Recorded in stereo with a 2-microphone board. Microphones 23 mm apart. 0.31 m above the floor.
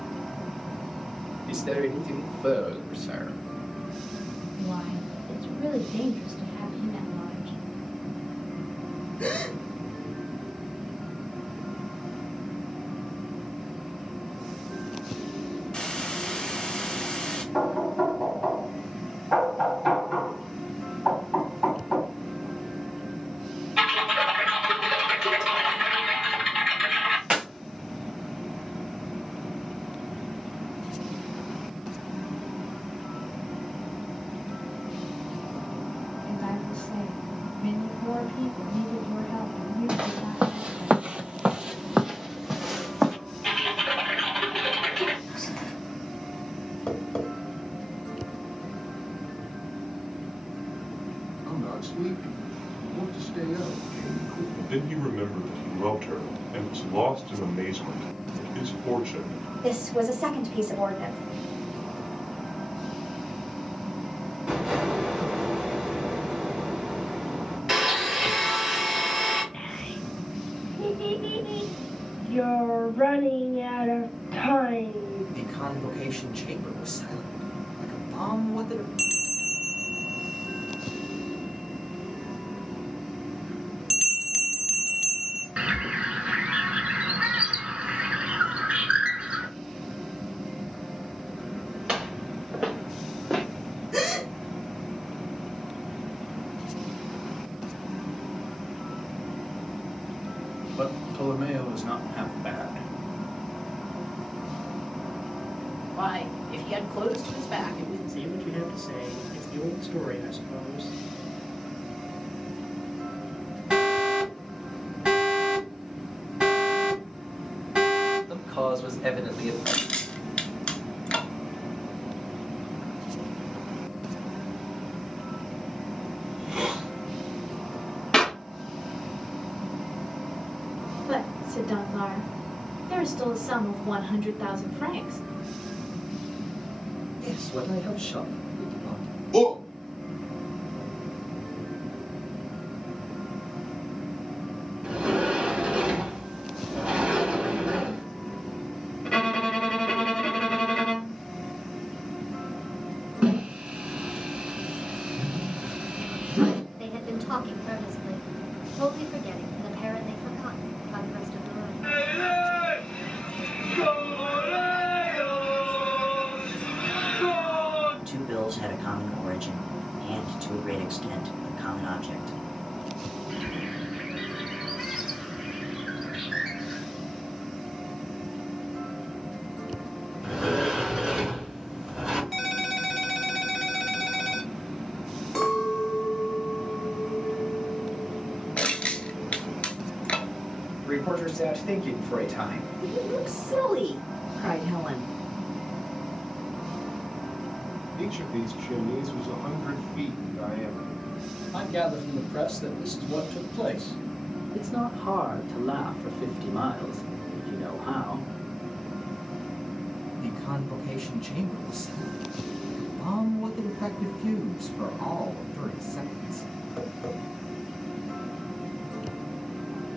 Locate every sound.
1.5 s a man speaking: 30° right (ahead or behind), 1.0 m
4.6 s a woman speaking: 45° right (ahead or behind), 2 m
9.2 s a gasp: 80° left, 0.8 m
15.7 s a hiss: 40° left (ahead or behind), 1.3 m
17.5 s knocking: 10° left (ahead or behind), 1.8 m
23.8 s typing on a keyboard: 15° right (ahead or behind), 1.7 m
27.3 s a clap: 50° right (ahead or behind), 1.7 m
36.2 s a woman speaking: 45° left (ahead or behind), 1.2 m
39.9 s footsteps: 45° right (ahead or behind), 1.0 m; by 43.2 s 5° right (ahead or behind), 1.2 m
43.4 s typing on a keyboard: 5° left (ahead or behind), 2 m
45.3 s whispering: 20° left (ahead or behind), 1.7 m
46.9 s tapping: 40° left (ahead or behind), 0.9 m
51.5 s a man speaking: 15° right (ahead or behind), 2 m
54.5 s a man speaking: 40° right (ahead or behind), 2 m
59.6 s a woman speaking: 40° right (ahead or behind), 1.6 m
64.5 s an explosion: 25° right (ahead or behind), 1.5 m
67.7 s a blender: 15° right (ahead or behind), 1.6 m
69.5 s a child speaking: 45° left (ahead or behind), 1.3 m
75.3 s a man speaking: 25° left (ahead or behind), 1.0 m
79.0 s a bell: 15° right (ahead or behind), 0.5 m
85.6 s a bird: 75° right (ahead or behind), 0.7 m
91.9 s footsteps: 40° right (ahead or behind), 1.8 m; by 93.5 s 15° left (ahead or behind), 1.0 m
93.9 s a gasp: 15° right (ahead or behind), 1.3 m
100.8 s a man speaking: 25° right (ahead or behind), 1.2 m
106.0 s a man speaking: 15° right (ahead or behind), 2 m
108.1 s a man speaking: 10° left (ahead or behind), 1.3 m
113.7 s an alarm: 45° right (ahead or behind), 1.5 m
118.3 s a man speaking: 25° right (ahead or behind), 1.1 m
119.7 s crushing: 50° left (ahead or behind), 0.7 m
126.2 s a hiss: 35° right (ahead or behind), 1.4 m
128.1 s a clap: 25° left (ahead or behind), 0.7 m
131.1 s a woman speaking: 30° right (ahead or behind), 1.2 m
137.2 s a man speaking: 35° left (ahead or behind), 1.7 m
139.3 s a shout: 20° left (ahead or behind), 1.2 m
144.8 s a sliding door: 60° right (ahead or behind), 0.8 m
149.1 s a violin: 30° left (ahead or behind), 1.1 m
153.2 s a whoosh: 60° right (ahead or behind), 0.8 m
156.8 s a woman speaking: 5° right (ahead or behind), 0.9 m
161.8 s singing: 50° left (ahead or behind), 0.6 m
168.1 s a man speaking: 30° right (ahead or behind), 2 m
173.3 s a bird: 15° right (ahead or behind), 2.5 m
180.2 s a sliding door: 40° right (ahead or behind), 2 m
182.3 s a ringtone: centre (ahead or behind), 0.8 m
185.3 s a clink: 5° left (ahead or behind), 1.1 m
188.6 s crushing: 70° left (ahead or behind), 0.7 m
190.8 s a man speaking: 10° left (ahead or behind), 1.9 m
192.8 s a woman speaking: 35° right (ahead or behind), 2 m
198.0 s a man speaking: 10° right (ahead or behind), 1.6 m
201.5 s a man speaking: 30° left (ahead or behind), 1.3 m
204.5 s a man speaking: 20° right (ahead or behind), 1.0 m
210.2 s a man speaking: 10° left (ahead or behind), 2 m
216.8 s tapping: 5° right (ahead or behind), 1.7 m